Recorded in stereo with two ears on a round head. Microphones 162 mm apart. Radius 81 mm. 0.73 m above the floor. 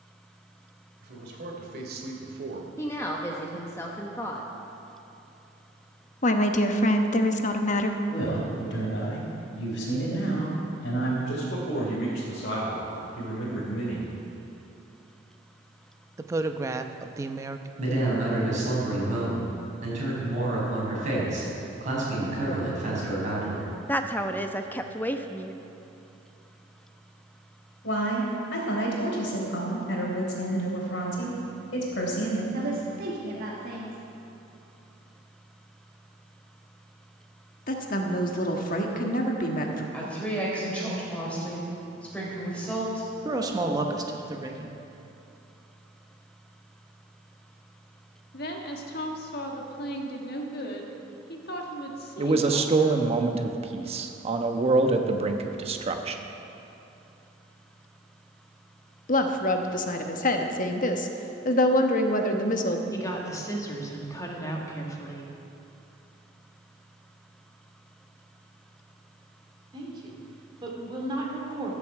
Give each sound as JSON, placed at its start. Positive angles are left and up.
{"t": 1.0, "sound": "a man speaking", "side_deg": -60, "distance_m": 3.0}
{"t": 2.8, "sound": "a woman speaking", "side_deg": 15, "distance_m": 0.9}
{"t": 6.2, "sound": "a woman speaking", "side_deg": 40, "distance_m": 0.9}
{"t": 8.1, "sound": "a man speaking", "side_deg": 70, "distance_m": 4.0}
{"t": 11.3, "sound": "a man speaking", "side_deg": 60, "distance_m": 2.5}
{"t": 16.2, "sound": "a woman speaking", "side_deg": -15, "distance_m": 0.5}
{"t": 17.8, "sound": "a man speaking", "side_deg": -45, "distance_m": 5.5}
{"t": 23.9, "sound": "a woman speaking", "side_deg": 10, "distance_m": 0.6}
{"t": 27.8, "sound": "a woman speaking", "side_deg": 65, "distance_m": 3.0}
{"t": 32.5, "sound": "a woman speaking", "side_deg": -50, "distance_m": 1.6}
{"t": 37.7, "sound": "a woman speaking", "side_deg": 50, "distance_m": 1.5}
{"t": 39.9, "sound": "a woman speaking", "side_deg": 5, "distance_m": 3.5}
{"t": 43.2, "sound": "a man speaking", "side_deg": -20, "distance_m": 1.0}
{"t": 48.3, "sound": "a woman speaking", "side_deg": 60, "distance_m": 1.5}
{"t": 52.2, "sound": "a man speaking", "side_deg": -35, "distance_m": 0.9}
{"t": 59.1, "sound": "a woman speaking", "side_deg": 45, "distance_m": 1.0}
{"t": 62.9, "sound": "a woman speaking", "side_deg": 20, "distance_m": 1.6}
{"t": 69.7, "sound": "a woman speaking", "side_deg": -25, "distance_m": 2.5}